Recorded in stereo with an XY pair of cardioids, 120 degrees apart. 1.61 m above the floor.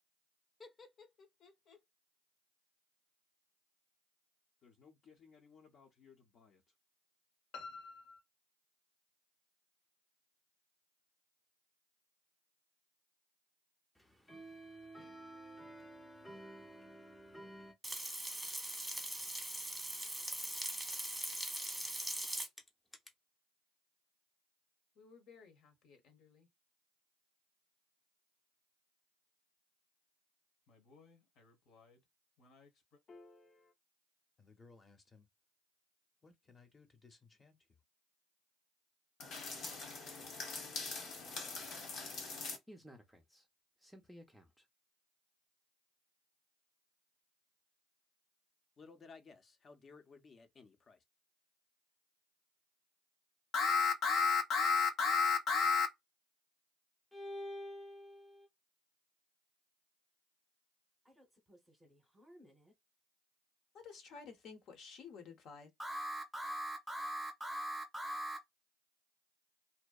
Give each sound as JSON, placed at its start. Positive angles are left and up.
{"t": 0.6, "sound": "laughter", "azimuth_deg": 20, "distance_m": 0.5}
{"t": 4.6, "sound": "a man speaking", "azimuth_deg": 55, "distance_m": 0.6}
{"t": 7.5, "sound": "a piano", "azimuth_deg": 70, "distance_m": 0.8}
{"t": 13.9, "sound": "ticking", "azimuth_deg": 5, "distance_m": 0.5}
{"t": 17.8, "sound": "frying", "azimuth_deg": -5, "distance_m": 0.9}
{"t": 22.6, "sound": "crushing", "azimuth_deg": 15, "distance_m": 0.6}
{"t": 24.9, "sound": "a woman speaking", "azimuth_deg": 65, "distance_m": 0.9}
{"t": 30.7, "sound": "a man speaking", "azimuth_deg": 70, "distance_m": 1.0}
{"t": 33.1, "sound": "a piano", "azimuth_deg": 35, "distance_m": 0.6}
{"t": 34.4, "sound": "a man speaking", "azimuth_deg": 30, "distance_m": 0.7}
{"t": 39.2, "sound": "dripping", "azimuth_deg": 65, "distance_m": 1.0}
{"t": 42.7, "sound": "a man speaking", "azimuth_deg": 0, "distance_m": 0.5}
{"t": 48.8, "sound": "a man speaking", "azimuth_deg": 35, "distance_m": 0.6}
{"t": 53.5, "sound": "an alarm", "azimuth_deg": 60, "distance_m": 0.6}
{"t": 57.1, "sound": "a violin", "azimuth_deg": 10, "distance_m": 0.7}
{"t": 61.0, "sound": "a woman speaking", "azimuth_deg": -5, "distance_m": 0.9}
{"t": 63.8, "sound": "a woman speaking", "azimuth_deg": 65, "distance_m": 0.8}
{"t": 65.8, "sound": "an alarm", "azimuth_deg": 5, "distance_m": 1.1}